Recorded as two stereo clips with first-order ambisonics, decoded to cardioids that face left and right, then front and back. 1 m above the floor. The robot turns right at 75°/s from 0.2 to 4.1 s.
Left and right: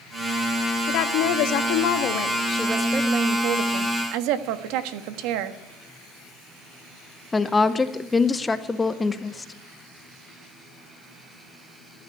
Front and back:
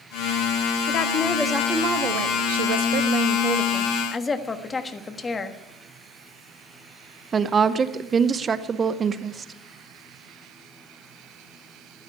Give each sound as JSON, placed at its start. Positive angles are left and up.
{"t": 0.9, "sound": "a woman speaking", "azimuth_deg": 45, "distance_m": 1.2}
{"t": 7.3, "sound": "a woman speaking", "azimuth_deg": 155, "distance_m": 0.6}